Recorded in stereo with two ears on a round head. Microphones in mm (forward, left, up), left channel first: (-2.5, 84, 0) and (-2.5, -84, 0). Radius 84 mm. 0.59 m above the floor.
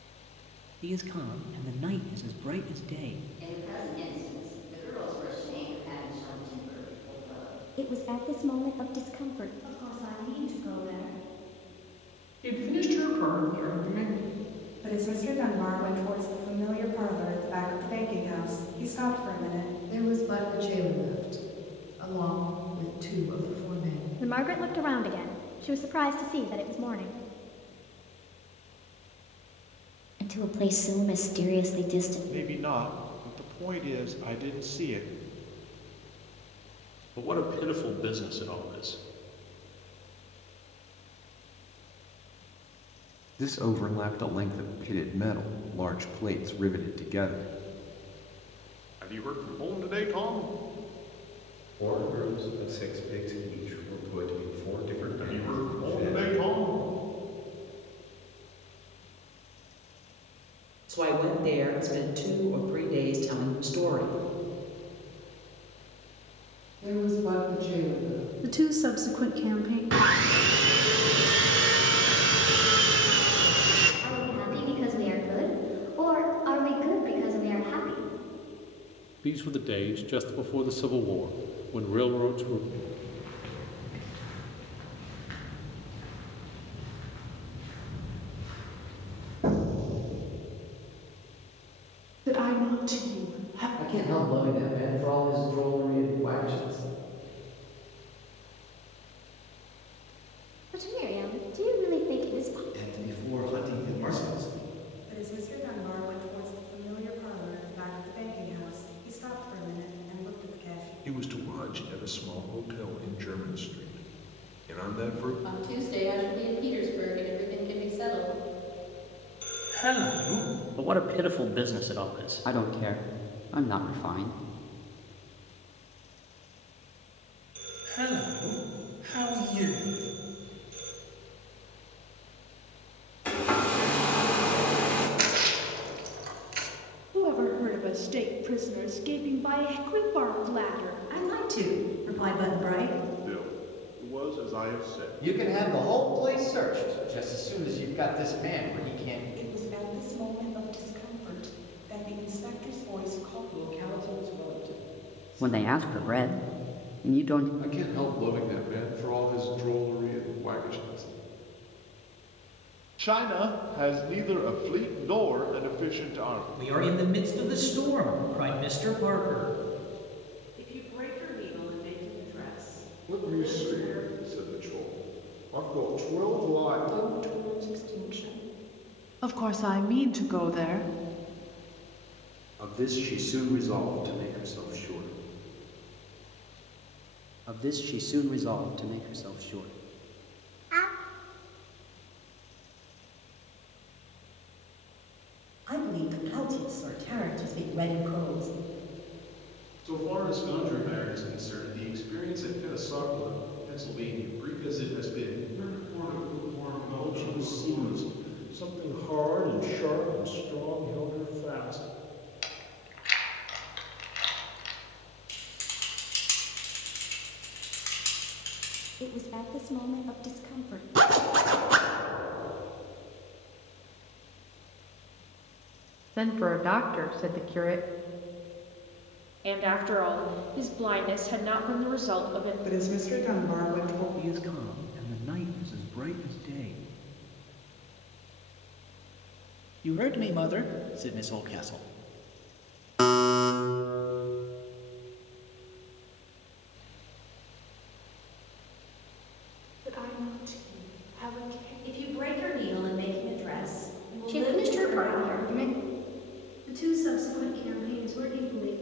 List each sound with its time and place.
0.8 s a man speaking: 35° right (ahead or behind), 0.6 m
3.4 s a woman speaking: centre (ahead or behind), 5 m
7.8 s a woman speaking: 15° left (ahead or behind), 0.7 m
9.6 s a woman speaking: centre (ahead or behind), 2.5 m
12.4 s a woman speaking: 50° left (ahead or behind), 3 m
14.8 s a woman speaking: 10° left (ahead or behind), 4 m
19.9 s a woman speaking: 70° left (ahead or behind), 3.5 m
24.2 s a woman speaking: 10° left (ahead or behind), 0.6 m
30.2 s a woman speaking: 35° left (ahead or behind), 1.0 m
32.3 s a man speaking: 35° right (ahead or behind), 0.7 m
37.2 s a man speaking: 25° left (ahead or behind), 1.1 m
43.4 s a man speaking: 15° left (ahead or behind), 0.7 m
49.0 s a man speaking: 5° right (ahead or behind), 1.2 m
51.8 s a man speaking: 60° left (ahead or behind), 3 m
55.2 s a man speaking: 30° left (ahead or behind), 3.5 m
60.9 s a woman speaking: 50° right (ahead or behind), 2 m
66.8 s a woman speaking: 20° right (ahead or behind), 3 m
68.4 s a woman speaking: 20° right (ahead or behind), 0.9 m
69.9 s sawing: 70° right (ahead or behind), 0.7 m
74.0 s a woman speaking: 15° left (ahead or behind), 2.5 m
79.2 s a man speaking: 30° left (ahead or behind), 0.6 m
82.7 s footsteps: 5° left (ahead or behind), 3 m; by 89.3 s 20° left (ahead or behind), 7 m
89.4 s an explosion: 40° right (ahead or behind), 1.6 m
92.3 s a woman speaking: 20° right (ahead or behind), 1.4 m
93.8 s a man speaking: 30° left (ahead or behind), 1.9 m
100.7 s a woman speaking: 15° right (ahead or behind), 1.1 m
102.7 s a man speaking: 65° left (ahead or behind), 3.5 m
105.1 s a woman speaking: 65° left (ahead or behind), 4 m
111.0 s a man speaking: centre (ahead or behind), 1.6 m
115.4 s a woman speaking: 25° left (ahead or behind), 3.5 m
119.4 s a man speaking: 10° left (ahead or behind), 1.3 m
120.8 s a man speaking: 10° right (ahead or behind), 0.6 m
122.5 s a man speaking: 25° left (ahead or behind), 0.8 m
127.5 s a man speaking: 45° right (ahead or behind), 1.4 m
133.2 s a hair dryer: 10° left (ahead or behind), 1.3 m
135.2 s a splash: 50° right (ahead or behind), 1.3 m
137.1 s a woman speaking: 40° right (ahead or behind), 1.0 m
141.1 s a woman speaking: 65° right (ahead or behind), 2 m
143.2 s a man speaking: 20° right (ahead or behind), 0.9 m
145.2 s a man speaking: 20° left (ahead or behind), 2.5 m
149.4 s a woman speaking: 5° right (ahead or behind), 3.5 m
153.5 s a man speaking: 40° left (ahead or behind), 3.5 m
155.4 s a man speaking: 10° left (ahead or behind), 0.6 m
157.6 s a man speaking: 50° left (ahead or behind), 1.6 m
163.0 s a man speaking: 25° right (ahead or behind), 0.8 m
166.6 s a man speaking: 65° right (ahead or behind), 2 m
170.6 s a woman speaking: 45° left (ahead or behind), 3 m
173.1 s a man speaking: 40° right (ahead or behind), 1.5 m
176.9 s a woman speaking: 60° right (ahead or behind), 2.0 m
179.2 s a woman speaking: 5° left (ahead or behind), 0.7 m
182.6 s a man speaking: 15° right (ahead or behind), 1.6 m
187.5 s a man speaking: 20° right (ahead or behind), 0.7 m
190.7 s a child speaking: 50° right (ahead or behind), 0.6 m
195.7 s a woman speaking: 20° right (ahead or behind), 3.5 m
199.8 s a man speaking: centre (ahead or behind), 4.5 m
205.6 s a man speaking: 15° left (ahead or behind), 4.5 m
207.0 s a man speaking: 15° left (ahead or behind), 1.9 m
212.4 s chewing: 50° left (ahead or behind), 1.5 m
215.3 s typing on a keyboard: 15° left (ahead or behind), 2.5 m
219.0 s a woman speaking: 20° left (ahead or behind), 0.9 m
220.9 s a zipper: 70° right (ahead or behind), 0.8 m
226.2 s a woman speaking: 5° right (ahead or behind), 0.6 m
229.4 s a woman speaking: 30° right (ahead or behind), 1.0 m
232.6 s a woman speaking: 50° left (ahead or behind), 2.5 m
234.2 s a man speaking: 10° right (ahead or behind), 0.7 m
239.8 s a man speaking: 40° left (ahead or behind), 0.7 m
243.0 s a buzzer: centre (ahead or behind), 1.2 m
249.8 s a woman speaking: 15° right (ahead or behind), 2.0 m
251.8 s a woman speaking: 15° left (ahead or behind), 4.5 m
254.3 s a woman speaking: centre (ahead or behind), 3 m
256.7 s a woman speaking: 75° left (ahead or behind), 3 m